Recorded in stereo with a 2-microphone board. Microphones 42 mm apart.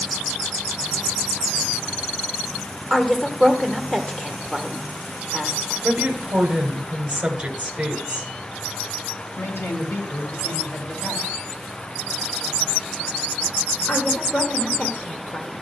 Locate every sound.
2.9 s a woman speaking: 10° left (ahead or behind), 0.9 m
5.8 s a woman speaking: 30° right (ahead or behind), 1.3 m
9.4 s a man speaking: 65° left (ahead or behind), 1.8 m
13.9 s a woman speaking: 40° left (ahead or behind), 1.0 m